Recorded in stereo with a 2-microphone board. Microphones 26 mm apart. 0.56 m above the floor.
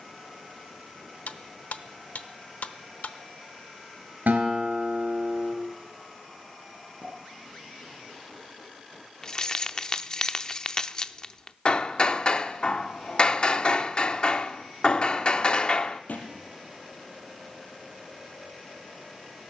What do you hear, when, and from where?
1.3 s cutlery clinking: 65° left (ahead or behind), 0.8 m
4.3 s a guitar: 80° right, 4.5 m
7.0 s a pop: 35° right (ahead or behind), 4.5 m
9.2 s keys jangling: 30° left (ahead or behind), 0.6 m
11.7 s hammering: 40° left (ahead or behind), 0.8 m
16.1 s a thud: 75° left (ahead or behind), 3.5 m